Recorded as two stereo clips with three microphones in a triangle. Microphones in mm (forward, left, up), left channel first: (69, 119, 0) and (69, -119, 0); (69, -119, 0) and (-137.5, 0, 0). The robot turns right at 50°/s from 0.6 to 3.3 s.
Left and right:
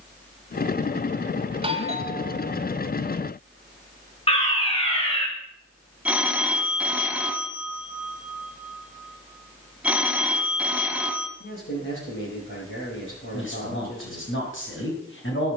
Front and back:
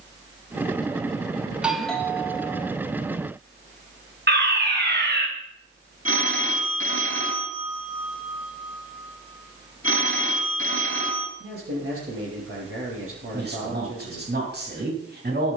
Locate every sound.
1.5 s a doorbell: 135° right, 1.4 m; by 2.7 s 75° right, 1.4 m
4.3 s a fire alarm: 145° left, 3 m
6.0 s a phone ringing: 5° right, 1.7 m
11.4 s a man speaking: 125° left, 10 m
13.3 s a man speaking: 115° left, 3 m